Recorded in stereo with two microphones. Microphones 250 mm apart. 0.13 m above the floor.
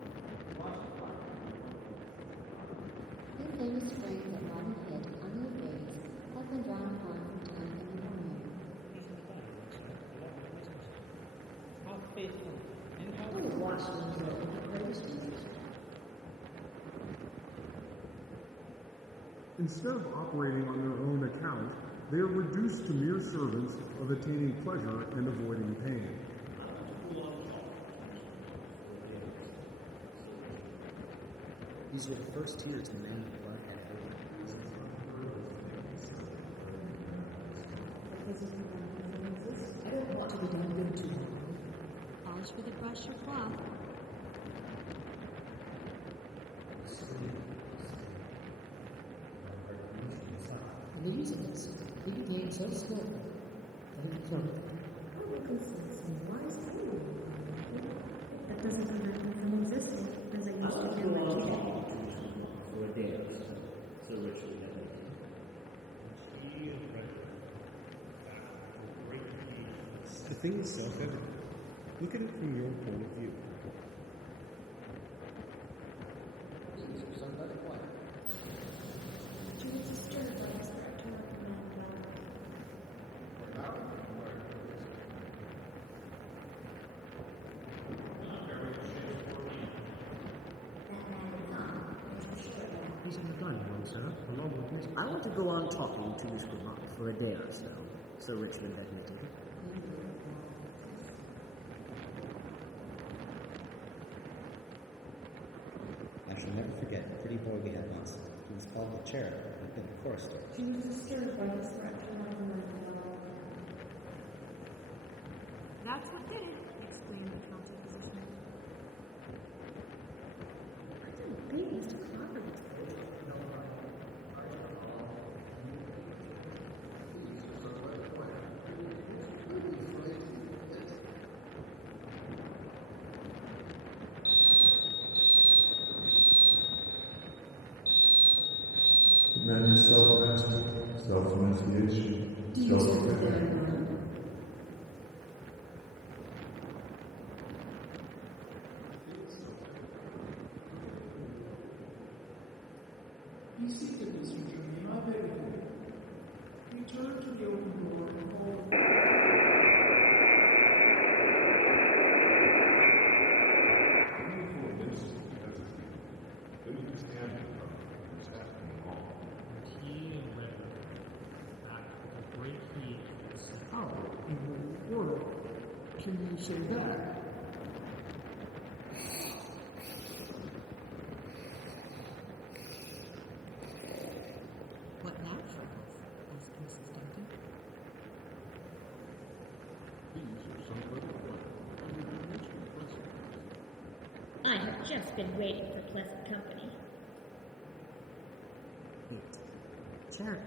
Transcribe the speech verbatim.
These famous springs at Rodden Pit on these days have been drawn upon from time immemorial. How faithful and how Who is watching you in the greatest music? Instead of operating on their own account, they are reduced to mere servants of attaining pleasure and avoiding pain. These are the first tears the man of blood had ever. I don't want to be done good to them. Polish with a brush or cloth. And the use of this, they became so skillful that it killed them. Oh, look at this, and wise too. That doesn't prevent me from existing as I used to do every day. For a day or so, so richly that way. The thing is self-evident. Look at it from your point of view. These are sung by the choir. Do you disturb by his rhetoric man God? He's in the dining room, sir, along with Miss. I want to go on talking to Miss Vermont for a day or so, Sir Richmond admitted. I shall never forget the pretty boy we had once. He was called the Cherub, and had been a chorister. She was disturbed by his threat to one of them. That's what did it, exclaimed the council physician. I didn't think Mister Crawford was Man is self-mastery, self-enunciation, self-reliance. You see the Mister not available. Return to the open door and hold. Then you can stand in front of him and just ask him all. Key and red, back with a great key. How in the world can you say that? What now, Charles? asked Missus Duncan. These are some of the I have just been waiting for pleasant company. Wait. Cherub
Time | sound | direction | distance
0.5 | a man speaking | 30° left (ahead or behind) | 9 m
3.4 | a woman speaking | 20° right (ahead or behind) | 4.5 m
8.9 | a man speaking | 25° left (ahead or behind) | 3 m
11.8 | a man speaking | 5° left (ahead or behind) | 3 m
13.3 | a woman speaking | 15° right (ahead or behind) | 3 m
19.6 | a man speaking | 15° left (ahead or behind) | 1.3 m
26.6 | a man speaking | 70° left (ahead or behind) | 5 m
31.9 | a man speaking | 15° right (ahead or behind) | 1.6 m
34.3 | a man speaking | 80° left | 7 m
38.1 | a woman speaking | 10° right (ahead or behind) | 4 m
39.8 | a woman speaking | 40° left (ahead or behind) | 4 m
42.2 | a woman speaking | 25° right (ahead or behind) | 1.2 m
46.8 | a man speaking | 40° right (ahead or behind) | 5.5 m
50.9 | a man speaking | 15° left (ahead or behind) | 4 m
55.1 | a woman speaking | 55° right (ahead or behind) | 5.5 m
58.5 | a woman speaking | 55° right (ahead or behind) | 2.5 m
60.6 | a man speaking | 40° right (ahead or behind) | 3 m
66.0 | a man speaking | 50° right (ahead or behind) | 3.5 m
70.3 | a man speaking | 35° right (ahead or behind) | 1.5 m
76.7 | a man speaking | 20° left (ahead or behind) | 4 m
78.2 | a hiss | 20° left (ahead or behind) | 8 m
79.6 | a woman speaking | 60° left (ahead or behind) | 3 m
83.4 | a man speaking | centre (ahead or behind) | 7 m
88.1 | a man speaking | 45° left (ahead or behind) | 8.5 m
90.9 | a woman speaking | 40° left (ahead or behind) | 9 m
93.0 | a man speaking | 20° left (ahead or behind) | 1.9 m
95.0 | a man speaking | 15° left (ahead or behind) | 1.5 m
99.5 | a woman speaking | 80° left | 9 m
106.3 | a man speaking | 45° left (ahead or behind) | 2.5 m
110.5 | a woman speaking | 40° right (ahead or behind) | 3 m
115.8 | a woman speaking | 10° left (ahead or behind) | 1.2 m
121.0 | a woman speaking | 45° right (ahead or behind) | 2.5 m
122.7 | a man speaking | 65° right (ahead or behind) | 8 m
127.1 | a man speaking | 80° left | 5.5 m
129.5 | a woman speaking | 75° left (ahead or behind) | 4.5 m
134.2 | a fire alarm | 15° left (ahead or behind) | 7 m
139.3 | a man speaking | 45° left (ahead or behind) | 5.5 m
142.5 | a woman speaking | 65° right (ahead or behind) | 5 m
148.9 | a man speaking | 60° right (ahead or behind) | 4.5 m
153.6 | a woman speaking | 60° left (ahead or behind) | 4.5 m
158.7 | a buzzer | 25° left (ahead or behind) | 1.1 m
164.2 | a man speaking | 5° left (ahead or behind) | 5.5 m
169.5 | a man speaking | 20° left (ahead or behind) | 1.5 m
173.7 | a man speaking | 25° left (ahead or behind) | 1.7 m
178.9 | breathing | 45° left (ahead or behind) | 1.9 m
185.0 | a woman speaking | 25° right (ahead or behind) | 1.4 m
190.1 | a man speaking | 25° left (ahead or behind) | 1.2 m
194.4 | a woman speaking | 30° left (ahead or behind) | 1.4 m
199.1 | a man speaking | 10° left (ahead or behind) | 1.3 m